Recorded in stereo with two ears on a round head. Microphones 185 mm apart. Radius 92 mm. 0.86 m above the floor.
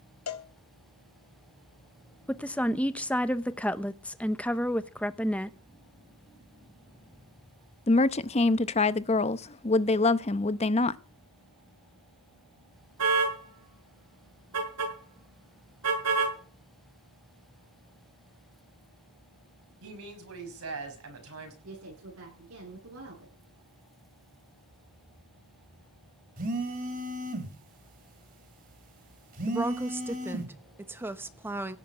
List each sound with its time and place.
0.3 s a cowbell: 85° left, 1.0 m
2.3 s a woman speaking: 5° left (ahead or behind), 0.8 m
7.9 s a woman speaking: 30° left (ahead or behind), 0.6 m
13.0 s a car horn: 85° right, 6.5 m
19.8 s a woman speaking: 80° right, 6 m
21.6 s a woman speaking: 80° right, 10 m
26.4 s a phone buzzing: 40° right (ahead or behind), 2.5 m
29.5 s a woman speaking: 10° right (ahead or behind), 0.9 m